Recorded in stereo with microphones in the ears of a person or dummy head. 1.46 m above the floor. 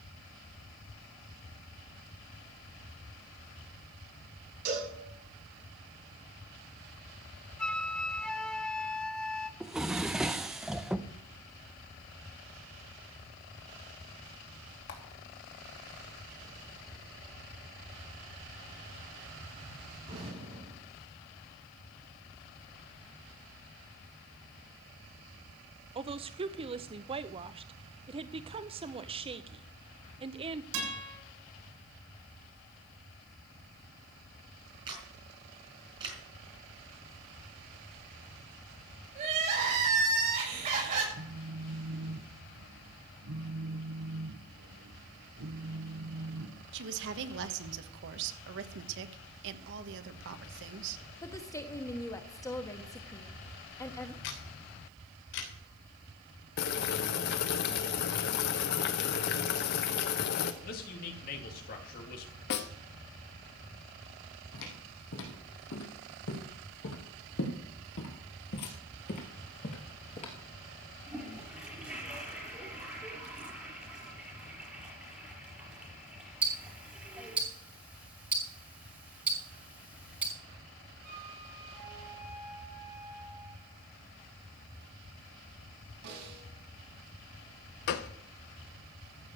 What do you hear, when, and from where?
4.7 s a cowbell: 45° right (ahead or behind), 8.5 m
7.6 s a flute: 10° left (ahead or behind), 0.5 m
9.6 s a drawer: 5° right (ahead or behind), 0.7 m
14.9 s a camera shutter: 60° left (ahead or behind), 2.5 m
20.1 s an explosion: 30° right (ahead or behind), 6.5 m
25.9 s a woman speaking: 25° right (ahead or behind), 0.8 m
30.7 s a guitar: 85° right, 8 m
34.9 s a camera shutter: 25° right (ahead or behind), 4.5 m
39.1 s crying: 40° right (ahead or behind), 6.5 m
41.1 s a phone buzzing: 80° right, 1.3 m
46.7 s a woman speaking: 70° right (ahead or behind), 1.4 m
51.2 s a woman speaking: 20° left (ahead or behind), 1.3 m
54.2 s a camera shutter: 65° left (ahead or behind), 3.5 m
56.6 s boiling: 55° left (ahead or behind), 1.1 m
60.6 s a man speaking: 55° left (ahead or behind), 2.5 m
62.5 s a snare drum: 50° left (ahead or behind), 1.1 m
64.5 s footsteps: 65° left (ahead or behind), 4 m; by 70.3 s 25° left (ahead or behind), 1.9 m
71.1 s a toilet flushing: 5° right (ahead or behind), 5 m
76.4 s ticking: 5° right (ahead or behind), 1.5 m
81.0 s a flute: 50° right (ahead or behind), 9 m
86.0 s a snare drum: 55° right (ahead or behind), 8.5 m
87.9 s a gunshot: 50° left (ahead or behind), 0.7 m